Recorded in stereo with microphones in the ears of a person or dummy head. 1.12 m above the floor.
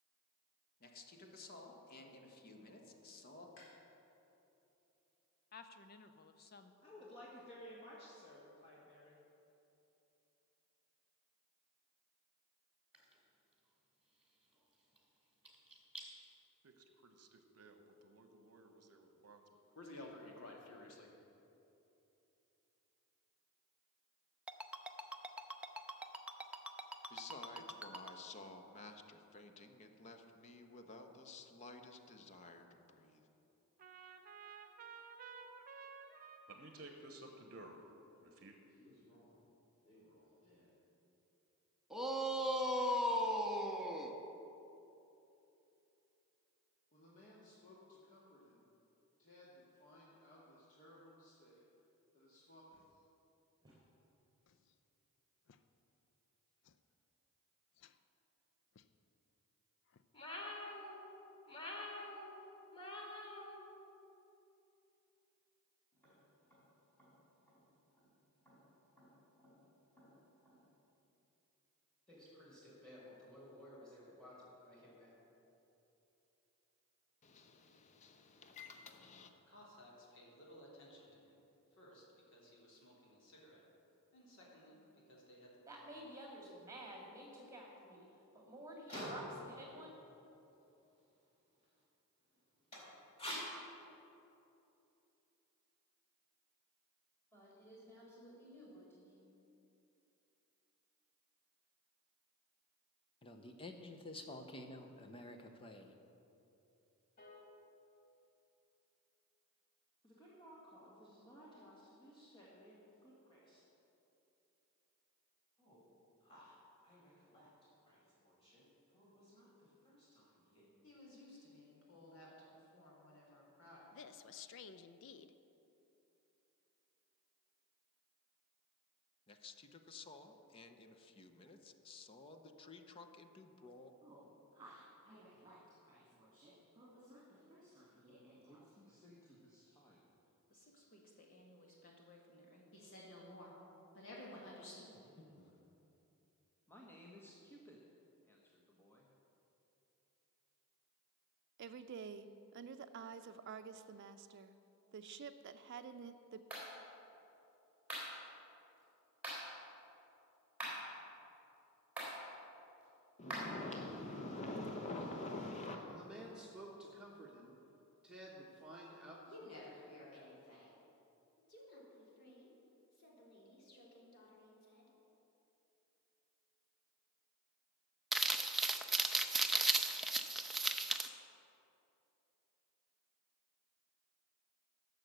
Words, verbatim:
Next, he took a saw, and in a few minutes, saw... After an interval of some... I would like it very much, sir, replied Mary. Fixed a pretty stiff bail, but the local lawyer was there with Wadsworth. Where's the elder? He cried furiously. Besides, when I saw Master fainting, it left me without the slightest desire to breathe. Let me take this up to Durham. If you... He was wrong. They were all dead. Oh! When the man spoke to comfort him, Ted would find out his terrible mistake that had swamped him. Fixed pretty stiff bail. The local lawyer was there with Wadsworth when I came back. Cossacks paid little attention to him. First, because he was smoking a cigarette, and secondly, because they had... That made the others mad, and they took after me. But more than he drops the hit one. But it is an absolutely new one to me. And on the edge of this volcano, America played. For the good of our cause, it is my task to live steadily with good grace. Oh, ah, I recollect, cried his lordship, for it was not the first time he had... He was used to being pulled out to perform whenever a crowd... This was strange indeed. Next, he took a saw, and in a few minutes, sawed the tree trunk into brawl. Oh, ah, I recollect, cried his lordship. Well, it was not the first time he did it. What did he say to his child? The six weeks they annually spent away from their English. He said no more, but everyone understood. My name is Cupid, answered the boy. Every day, under the eyes of Argus the Master, the ship that had in it the... Ted would find out... You never hear anything. Do not be afraid, said the lady, stroking Dotterine's head.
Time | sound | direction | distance
0.8 | a man speaking | 50° left (ahead or behind) | 1.6 m
3.6 | chewing | 70° left (ahead or behind) | 4 m
5.5 | a woman speaking | 45° left (ahead or behind) | 0.6 m
6.8 | a woman speaking | 30° left (ahead or behind) | 1.7 m
12.9 | chewing | 5° right (ahead or behind) | 2.5 m
16.6 | a man speaking | 70° right (ahead or behind) | 0.8 m
19.8 | a man speaking | 80° left | 1.8 m
24.5 | a ringtone | 5° right (ahead or behind) | 0.6 m
27.1 | a man speaking | 40° left (ahead or behind) | 1.1 m
33.8 | a trumpet | 40° right (ahead or behind) | 0.5 m
36.5 | a man speaking | 45° right (ahead or behind) | 0.9 m
38.6 | a man speaking | 45° left (ahead or behind) | 4.5 m
41.9 | a shout | centre (ahead or behind) | 0.8 m
46.9 | a man speaking | 45° left (ahead or behind) | 1.8 m
52.7 | a whoosh | 20° right (ahead or behind) | 3.5 m
54.5 | a whoosh | 65° left (ahead or behind) | 0.5 m
60.1 | a cat meowing | 30° left (ahead or behind) | 1.5 m
65.9 | tapping | 15° left (ahead or behind) | 4.5 m
72.1 | a man speaking | 5° left (ahead or behind) | 4 m
77.2 | a microwave | 40° left (ahead or behind) | 0.8 m
79.4 | a man speaking | 70° left (ahead or behind) | 3.5 m
85.7 | a woman speaking | 15° right (ahead or behind) | 2 m
88.9 | a door slam | 35° left (ahead or behind) | 4.5 m
93.2 | tape being pulled | 30° left (ahead or behind) | 2.5 m
97.3 | a woman speaking | 15° left (ahead or behind) | 4 m
103.2 | a man speaking | 30° left (ahead or behind) | 0.8 m
107.2 | a piano | 45° left (ahead or behind) | 3.5 m
110.0 | a woman speaking | 25° left (ahead or behind) | 1.9 m
115.6 | a woman speaking | 30° left (ahead or behind) | 5 m
120.8 | a woman speaking | 80° left | 3.5 m
123.9 | a woman speaking | 65° left (ahead or behind) | 0.6 m
129.3 | a man speaking | 30° left (ahead or behind) | 0.8 m
134.0 | a woman speaking | 20° right (ahead or behind) | 2.5 m
138.5 | a man speaking | 15° left (ahead or behind) | 1.3 m
140.5 | a woman speaking | 45° left (ahead or behind) | 2 m
142.7 | a woman speaking | 70° left (ahead or behind) | 2 m
144.9 | breathing | 65° left (ahead or behind) | 3 m
146.7 | a man speaking | 15° left (ahead or behind) | 1.2 m
151.6 | a woman speaking | 60° right (ahead or behind) | 0.6 m
156.5 | a clap | 5° right (ahead or behind) | 3 m
163.2 | snoring | 35° left (ahead or behind) | 1.0 m
165.9 | a man speaking | 5° right (ahead or behind) | 1.1 m
169.2 | a woman speaking | 80° left | 3.5 m
171.4 | a woman speaking | 55° left (ahead or behind) | 3.5 m
178.1 | crumpling | centre (ahead or behind) | 0.6 m